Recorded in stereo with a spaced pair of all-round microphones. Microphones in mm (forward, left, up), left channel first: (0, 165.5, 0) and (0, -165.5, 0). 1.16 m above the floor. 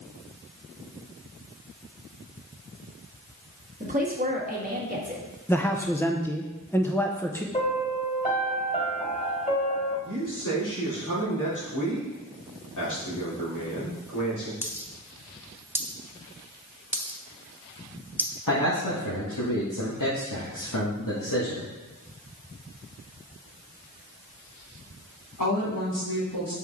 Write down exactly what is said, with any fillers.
The place where a man gets it. The house was empty and to let for two... You say she is coming next week? Asked the younger man, glancing. I asked my friend to read some extracts from the decision. All at once, Leopold's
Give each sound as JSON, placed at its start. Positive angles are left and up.
{"t": 3.8, "sound": "a woman speaking", "side_deg": -25, "distance_m": 1.4}
{"t": 5.5, "sound": "a man speaking", "side_deg": 5, "distance_m": 0.5}
{"t": 7.5, "sound": "a piano", "side_deg": 25, "distance_m": 2.0}
{"t": 10.1, "sound": "a man speaking", "side_deg": 65, "distance_m": 2.5}
{"t": 14.6, "sound": "a dropped coin", "side_deg": -5, "distance_m": 0.8}
{"t": 18.5, "sound": "a man speaking", "side_deg": 80, "distance_m": 1.3}
{"t": 25.4, "sound": "a woman speaking", "side_deg": 75, "distance_m": 2.0}